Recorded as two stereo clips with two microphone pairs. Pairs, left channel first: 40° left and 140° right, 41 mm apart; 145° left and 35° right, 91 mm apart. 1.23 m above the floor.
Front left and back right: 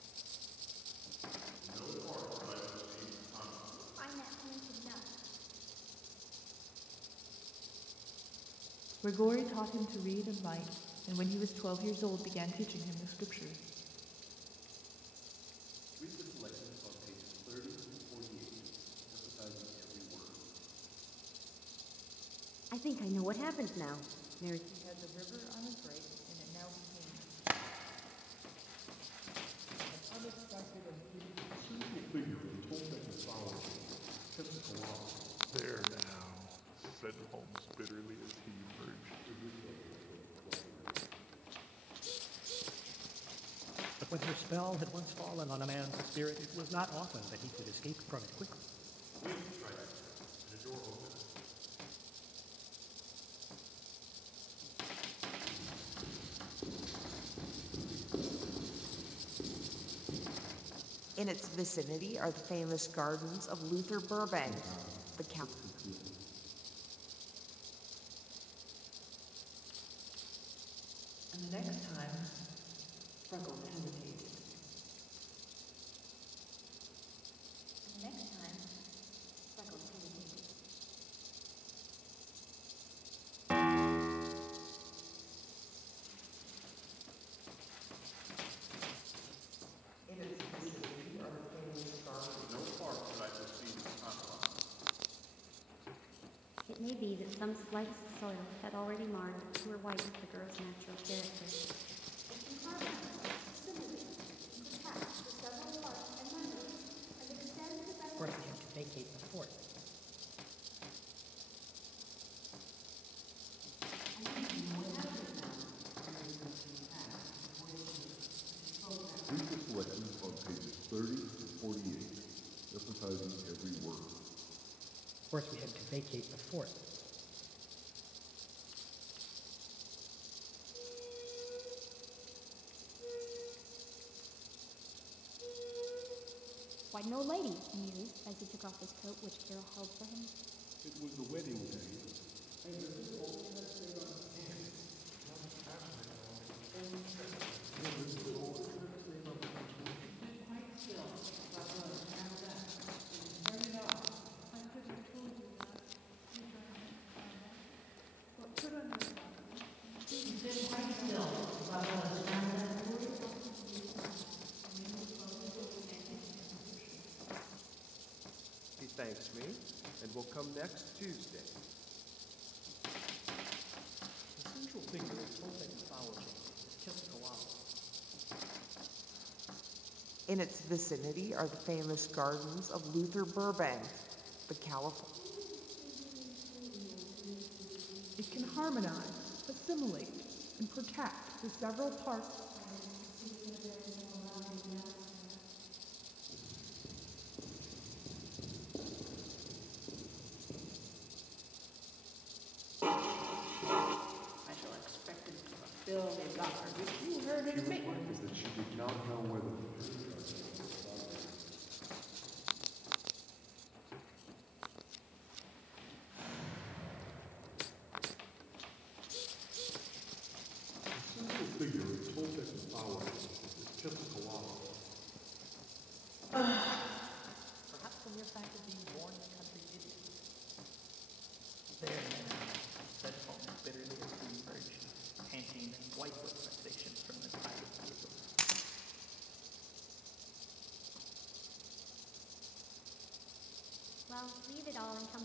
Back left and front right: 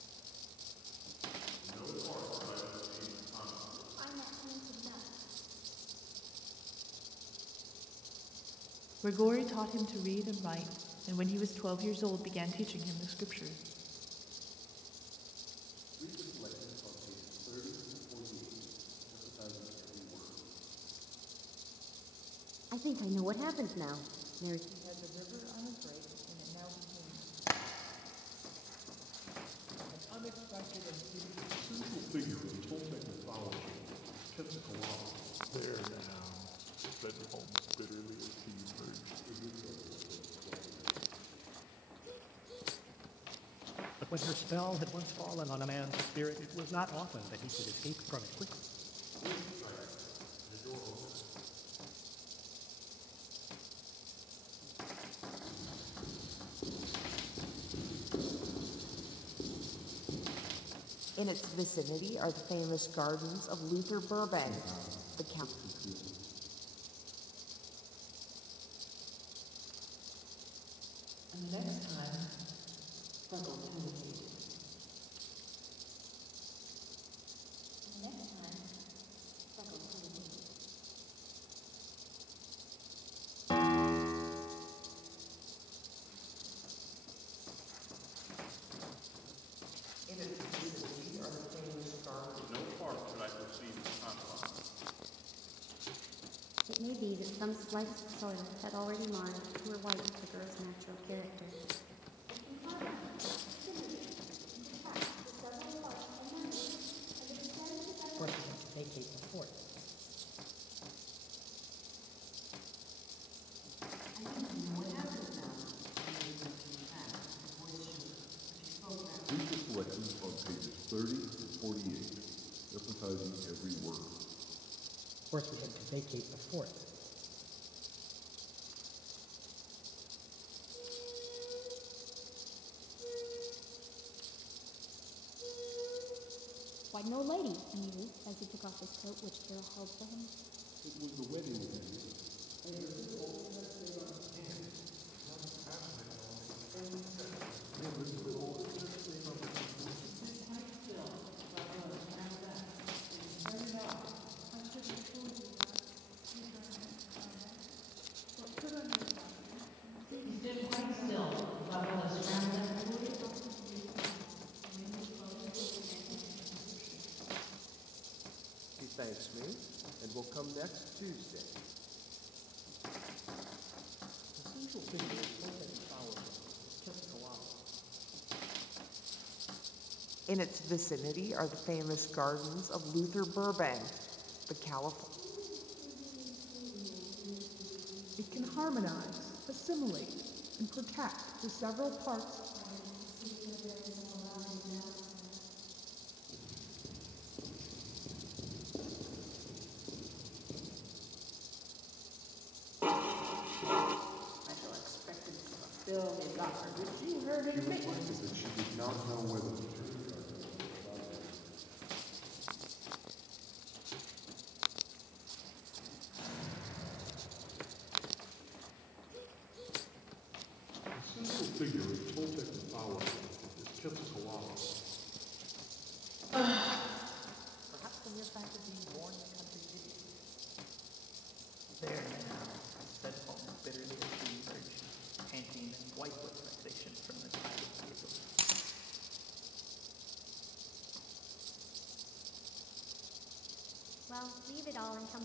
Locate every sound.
1.6 s a man speaking: 175° right, 10 m
3.7 s a woman speaking: 10° right, 2.5 m
9.0 s a woman speaking: 55° left, 1.0 m
16.0 s a man speaking: 110° left, 3 m
22.7 s a woman speaking: 15° left, 0.6 m
24.7 s a woman speaking: 5° right, 1.5 m
27.5 s tapping: 165° right, 1.0 m
29.9 s a man speaking: 130° right, 1.4 m
31.5 s a man speaking: 45° left, 2.5 m
35.5 s a man speaking: 145° left, 0.9 m
39.2 s a man speaking: 85° right, 3.5 m
44.0 s a man speaking: 155° right, 0.8 m
49.2 s a man speaking: 165° left, 3.5 m
55.4 s writing: 150° left, 3 m
61.2 s a woman speaking: 120° left, 0.6 m
64.5 s a man speaking: 155° right, 1.7 m
71.3 s a woman speaking: 10° right, 2.5 m
77.8 s a woman speaking: 10° right, 3 m
83.5 s a piano: 170° left, 2 m
90.1 s a woman speaking: 45° left, 4.5 m
92.4 s a man speaking: 120° right, 3 m
96.7 s a woman speaking: 10° left, 1.6 m
102.3 s a woman speaking: 60° right, 4.5 m
108.2 s a man speaking: 155° left, 1.1 m
114.2 s a woman speaking: 60° left, 9 m
119.3 s a man speaking: 110° right, 1.3 m
125.3 s a man speaking: 75° right, 0.7 m
130.7 s a squeak: 75° left, 3 m
136.9 s a woman speaking: 130° left, 0.5 m
140.8 s a man speaking: 45° right, 1.8 m
142.6 s a man speaking: 175° left, 3 m
144.2 s a man speaking: 105° right, 5 m
147.8 s a man speaking: 80° left, 3 m
150.0 s a woman speaking: 70° right, 3.5 m
154.5 s a woman speaking: 5° left, 2.5 m
160.2 s a woman speaking: 170° right, 7 m
162.7 s a woman speaking: 85° left, 9 m
168.8 s a man speaking: 75° right, 1.0 m
174.4 s a man speaking: 60° right, 2.0 m
180.3 s a woman speaking: 150° right, 0.6 m
185.2 s a woman speaking: 115° left, 4.5 m
188.2 s a woman speaking: 90° right, 0.9 m
192.5 s a woman speaking: 85° left, 7.5 m
196.3 s writing: 60° left, 5 m
202.8 s dishes clattering: 105° right, 0.9 m
204.5 s a woman speaking: 90° right, 2 m
207.5 s a man speaking: 100° right, 3 m
209.7 s a man speaking: 125° right, 6.5 m
216.1 s an explosion: straight behind, 7 m
220.9 s a man speaking: 150° right, 3 m
226.3 s breathing: 40° left, 2 m
227.7 s a man speaking: 15° left, 2 m
231.8 s a man speaking: 160° right, 1.9 m
238.4 s a camera shutter: 30° right, 0.8 m
244.1 s a woman speaking: 75° left, 0.9 m